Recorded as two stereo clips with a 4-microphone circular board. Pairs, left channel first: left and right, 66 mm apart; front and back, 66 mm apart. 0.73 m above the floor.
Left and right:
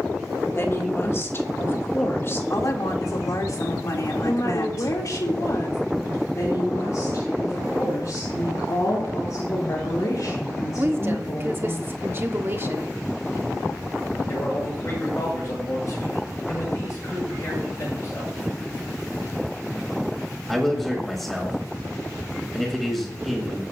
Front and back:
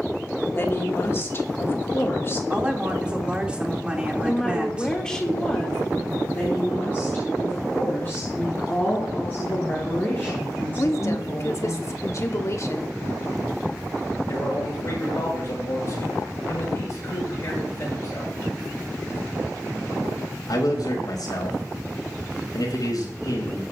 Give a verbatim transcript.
then you must. Of course. All I want is a large sum of money at my command. No matter where she was, then you must, of course, make all possible reparations. Wisdom consists of jubilation. There were only three revolvers on board, and these crew prepared to defend themselves. I will exert myself, and if it is in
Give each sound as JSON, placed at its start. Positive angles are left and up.
{"t": 0.6, "sound": "a woman speaking", "azimuth_deg": 45, "distance_m": 2.0}
{"t": 2.5, "sound": "a woman speaking", "azimuth_deg": 110, "distance_m": 2.5}
{"t": 4.2, "sound": "a woman speaking", "azimuth_deg": 75, "distance_m": 2.5}
{"t": 6.3, "sound": "a woman speaking", "azimuth_deg": 55, "distance_m": 5.5}
{"t": 10.8, "sound": "a woman speaking", "azimuth_deg": -40, "distance_m": 1.3}
{"t": 14.3, "sound": "a man speaking", "azimuth_deg": 45, "distance_m": 8.5}
{"t": 20.5, "sound": "a man speaking", "azimuth_deg": 5, "distance_m": 5.0}